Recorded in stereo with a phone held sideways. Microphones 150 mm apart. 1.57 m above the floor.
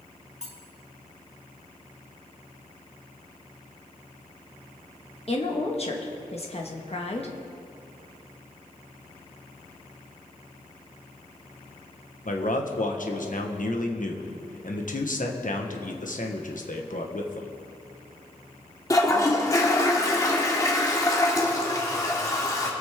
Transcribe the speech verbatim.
In the orchard, his cousin cried. By Rod's watch, it was now nearly noon, and the two sat down to eat the sandwiches they had brought with them.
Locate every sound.
0.4 s cutlery clinking: 45° left (ahead or behind), 2 m
5.3 s a woman speaking: 40° left (ahead or behind), 1.8 m
12.2 s a man speaking: 60° left (ahead or behind), 1.5 m
18.9 s a toilet flushing: 25° left (ahead or behind), 1.8 m